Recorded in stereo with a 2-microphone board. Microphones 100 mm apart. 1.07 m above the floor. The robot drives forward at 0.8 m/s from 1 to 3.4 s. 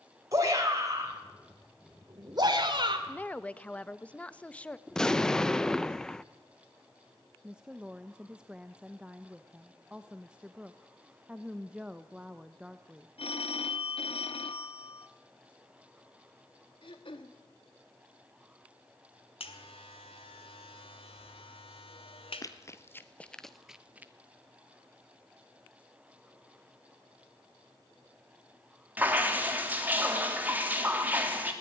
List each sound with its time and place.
0.3 s a shout: 35° right (ahead or behind), 4.5 m; by 3.0 s 50° right (ahead or behind), 3 m
3.1 s a woman speaking: 20° left (ahead or behind), 0.6 m; by 4.8 s 15° left (ahead or behind), 0.9 m
4.9 s an explosion: 5° left (ahead or behind), 0.6 m
7.4 s a woman speaking: 10° right (ahead or behind), 0.9 m
13.2 s a phone ringing: 75° left (ahead or behind), 1.2 m
16.8 s throat clearing: 60° left (ahead or behind), 1.7 m
19.4 s a buzzer: 70° left (ahead or behind), 1.6 m
22.4 s running footsteps: 35° left (ahead or behind), 1.4 m; by 24.1 s 20° right (ahead or behind), 1.1 m
29.0 s dripping: 20° right (ahead or behind), 2.5 m